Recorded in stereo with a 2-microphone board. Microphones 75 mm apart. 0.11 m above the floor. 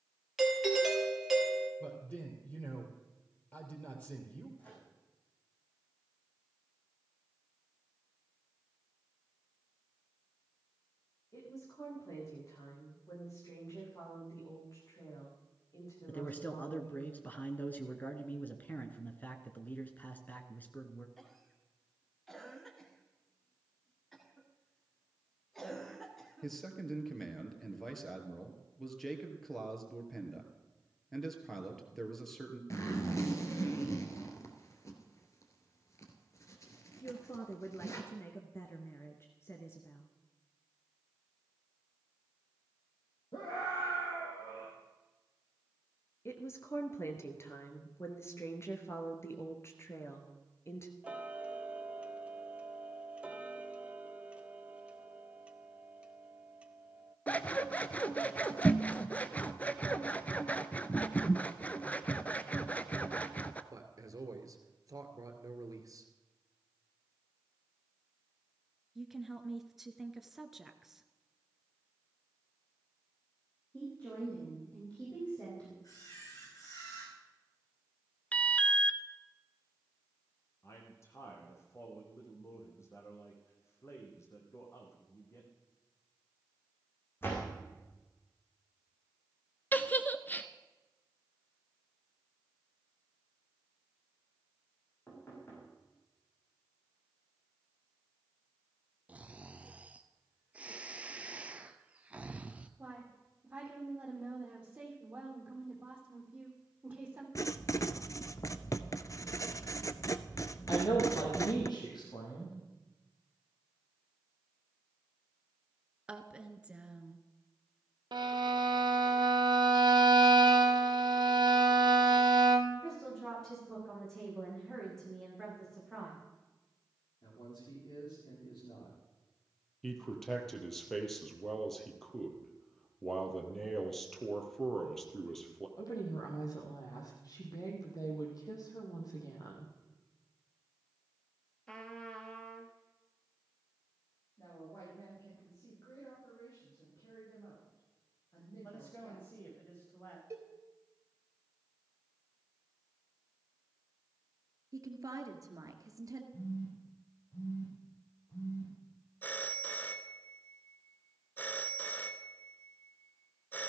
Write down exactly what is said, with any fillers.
But then, you know, I did not send you. But there were still other braves behind those who regarded me was apparent from the fact that the leaders passed back whispered words. His second-in-command and vice-admiral was Jacob Claes Boerpenda, and as pilot there was a certain... Your father would like you to make a better marriage, said Isabel. It was corn planting time when the stranger followed the old trail into... But, as always, thought brought no release. You can help me to think of subjects. He joined in, and keeping sentences. I'm tired of following little motives that are like flames that go out when you get... Why, if I could only let him know that I was safe and well and going to Boston with you, in case something... I know it's like me, she explained. Up and down. Crystal dropped his book on the table and hurried to me in breathless surprise. At once he is and is not. He protected his face as well as he could, while the nails tore furrows through his flesh. Opening her eyes at last, she begged that they would kiss her once again. Now a white man can conceive great operations and carry them out. A Negro Let us go can. and see if it is to let. He confided to Mike his intent.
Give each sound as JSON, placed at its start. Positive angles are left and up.
{"t": 0.4, "sound": "a doorbell", "side_deg": -5, "distance_m": 3.5}
{"t": 1.8, "sound": "a man speaking", "side_deg": 20, "distance_m": 3.0}
{"t": 4.6, "sound": "a microwave", "side_deg": 20, "distance_m": 6.0}
{"t": 11.3, "sound": "a woman speaking", "side_deg": 45, "distance_m": 9.0}
{"t": 16.1, "sound": "a man speaking", "side_deg": 25, "distance_m": 1.3}
{"t": 21.2, "sound": "a cough", "side_deg": 5, "distance_m": 1.6}
{"t": 26.4, "sound": "a man speaking", "side_deg": 5, "distance_m": 2.5}
{"t": 32.7, "sound": "a zipper", "side_deg": 45, "distance_m": 2.0}
{"t": 37.0, "sound": "a woman speaking", "side_deg": 35, "distance_m": 1.4}
{"t": 43.3, "sound": "a scream", "side_deg": 65, "distance_m": 4.0}
{"t": 46.2, "sound": "a woman speaking", "side_deg": 35, "distance_m": 1.9}
{"t": 51.0, "sound": "ticking", "side_deg": -15, "distance_m": 0.9}
{"t": 57.3, "sound": "scissors", "side_deg": 20, "distance_m": 0.7}
{"t": 63.7, "sound": "a man speaking", "side_deg": -50, "distance_m": 2.0}
{"t": 69.0, "sound": "a woman speaking", "side_deg": -5, "distance_m": 1.3}
{"t": 73.7, "sound": "a woman speaking", "side_deg": 15, "distance_m": 6.5}
{"t": 75.8, "sound": "a camera shutter", "side_deg": 55, "distance_m": 9.0}
{"t": 78.3, "sound": "an alarm", "side_deg": 15, "distance_m": 1.0}
{"t": 80.6, "sound": "a man speaking", "side_deg": 40, "distance_m": 4.5}
{"t": 87.2, "sound": "a door slam", "side_deg": 30, "distance_m": 5.0}
{"t": 89.7, "sound": "a giggle", "side_deg": 25, "distance_m": 0.7}
{"t": 95.1, "sound": "knocking", "side_deg": 35, "distance_m": 6.5}
{"t": 99.1, "sound": "snoring", "side_deg": -20, "distance_m": 0.8}
{"t": 102.8, "sound": "a woman speaking", "side_deg": -20, "distance_m": 5.0}
{"t": 107.3, "sound": "writing", "side_deg": 45, "distance_m": 0.6}
{"t": 110.7, "sound": "a man speaking", "side_deg": 70, "distance_m": 4.5}
{"t": 116.1, "sound": "a woman speaking", "side_deg": -15, "distance_m": 1.3}
{"t": 118.1, "sound": "a violin", "side_deg": -75, "distance_m": 1.1}
{"t": 122.8, "sound": "a woman speaking", "side_deg": 5, "distance_m": 9.5}
{"t": 127.2, "sound": "a man speaking", "side_deg": 80, "distance_m": 8.0}
{"t": 129.8, "sound": "a man speaking", "side_deg": 5, "distance_m": 2.5}
{"t": 135.8, "sound": "a woman speaking", "side_deg": 50, "distance_m": 5.0}
{"t": 141.7, "sound": "a trumpet", "side_deg": 10, "distance_m": 1.8}
{"t": 144.4, "sound": "a woman speaking", "side_deg": 45, "distance_m": 9.5}
{"t": 148.6, "sound": "a man speaking", "side_deg": 30, "distance_m": 8.0}
{"t": 150.3, "sound": "a cowbell", "side_deg": -40, "distance_m": 2.5}
{"t": 154.7, "sound": "a woman speaking", "side_deg": -50, "distance_m": 1.8}
{"t": 156.3, "sound": "a phone buzzing", "side_deg": 35, "distance_m": 4.5}
{"t": 159.2, "sound": "a phone ringing", "side_deg": 25, "distance_m": 0.8}